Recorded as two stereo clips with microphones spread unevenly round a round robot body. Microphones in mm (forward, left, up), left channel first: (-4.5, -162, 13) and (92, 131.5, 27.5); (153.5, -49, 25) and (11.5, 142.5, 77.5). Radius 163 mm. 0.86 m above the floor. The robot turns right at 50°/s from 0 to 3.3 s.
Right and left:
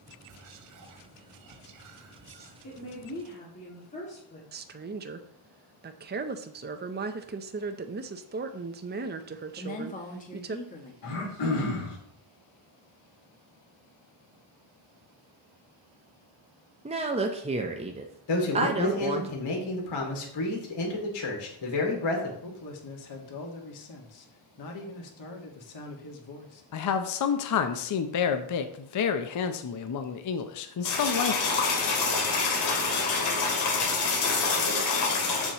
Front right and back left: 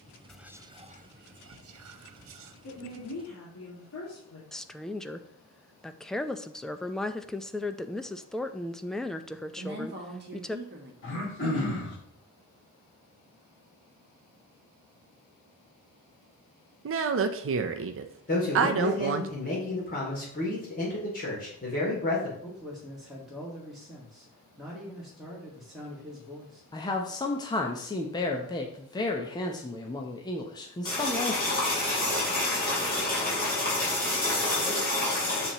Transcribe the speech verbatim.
It made me happy in the first place. Stranger. A careless observer might have considered that Missus Thornton's manner to her children betook... Now look here, Edith. Those who I don't want in making the promise breathed into the church the very breath of hopelessness had dulled every sense, not even a start at the sound of his voice. I have sometimes seen bear baked very handsomely among the English, and some like...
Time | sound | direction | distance
0.3 | whispering | 25° left | 0.9 m
2.6 | a woman speaking | 75° right | 2 m
4.5 | a woman speaking | 20° left | 0.6 m
9.6 | a woman speaking | 175° right | 1.1 m
11.0 | throat clearing | 95° right | 3.5 m
16.9 | a woman speaking | 135° left | 0.6 m
18.3 | a man speaking | 115° right | 2 m
22.4 | a man speaking | 140° right | 1.5 m
26.7 | a man speaking | 115° right | 0.6 m
30.9 | boiling | 115° right | 2.5 m